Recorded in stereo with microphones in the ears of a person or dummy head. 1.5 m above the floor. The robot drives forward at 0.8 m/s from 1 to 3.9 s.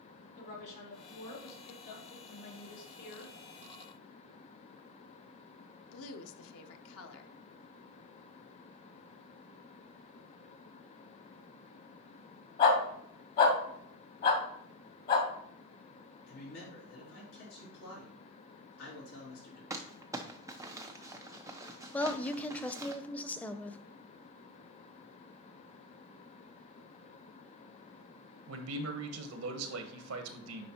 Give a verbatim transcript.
The rubbish on the floor was picked up in my newest here. Blue is the favorite color. Remember that if I catch you plotting, I will tell Mister Dupree. Well, you can trust me with Missus Aylworth. When Beamer reaches the Lotus Lake, he fights with Dean.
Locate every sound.
0.4 s a woman speaking: 35° left (ahead or behind), 4 m; by 3.3 s 60° left (ahead or behind), 2.5 m
5.9 s a woman speaking: 70° left (ahead or behind), 0.9 m
12.6 s a dog barking: 50° left (ahead or behind), 2.0 m
16.3 s a man speaking: 75° left (ahead or behind), 3.5 m
19.7 s crumpling: 15° right (ahead or behind), 0.6 m
21.9 s a woman speaking: 5° left (ahead or behind), 0.5 m
28.5 s a man speaking: 75° right (ahead or behind), 1.1 m